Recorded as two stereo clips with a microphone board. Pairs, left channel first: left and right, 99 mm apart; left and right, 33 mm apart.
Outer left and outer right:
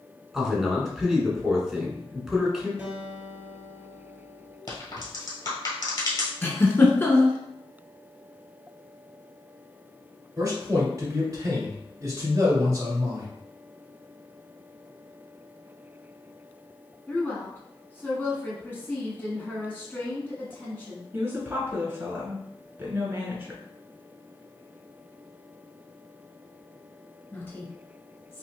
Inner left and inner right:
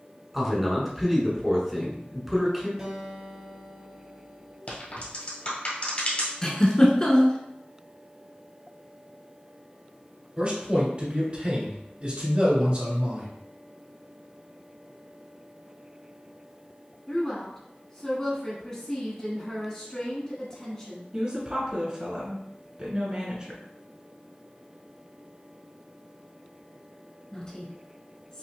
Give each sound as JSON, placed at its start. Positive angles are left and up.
{"t": 0.3, "sound": "a man speaking", "side_deg": -5, "distance_m": 1.3}
{"t": 2.8, "sound": "a guitar", "side_deg": -20, "distance_m": 1.6}
{"t": 4.7, "sound": "a crack", "side_deg": 40, "distance_m": 1.5}
{"t": 6.4, "sound": "a giggle", "side_deg": 20, "distance_m": 1.0}
{"t": 10.4, "sound": "a man speaking", "side_deg": -35, "distance_m": 1.9}
{"t": 17.1, "sound": "a woman speaking", "side_deg": 20, "distance_m": 1.4}
{"t": 21.1, "sound": "a woman speaking", "side_deg": -20, "distance_m": 1.7}
{"t": 27.3, "sound": "a woman speaking", "side_deg": 20, "distance_m": 1.5}